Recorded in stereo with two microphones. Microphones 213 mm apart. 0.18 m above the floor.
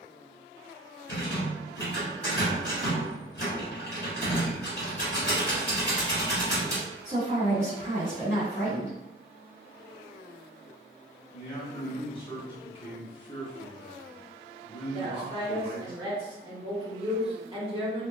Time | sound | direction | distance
1.1 | a rattle | 55° left (ahead or behind) | 1.6 m
7.0 | a woman speaking | 30° right (ahead or behind) | 1.9 m
11.3 | a man speaking | 25° left (ahead or behind) | 1.6 m
14.9 | a woman speaking | 25° right (ahead or behind) | 1.5 m